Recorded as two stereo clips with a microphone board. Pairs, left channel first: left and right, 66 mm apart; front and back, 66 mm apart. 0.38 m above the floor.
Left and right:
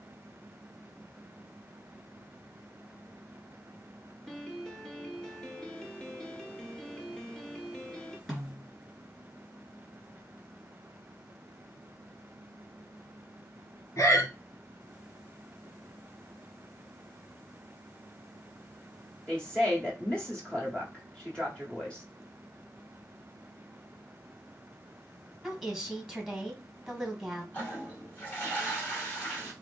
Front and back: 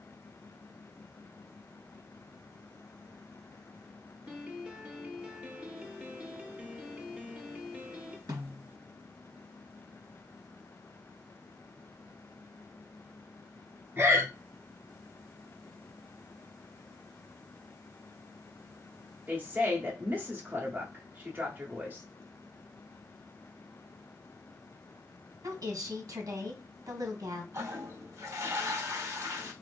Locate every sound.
4.3 s a piano: 150° left, 1.1 m
8.3 s a snare drum: 175° left, 2.5 m
14.0 s breathing: 125° left, 1.6 m
19.3 s a woman speaking: 150° left, 1.5 m
25.4 s a woman speaking: straight behind, 1.8 m
27.5 s a toilet flushing: 150° left, 2 m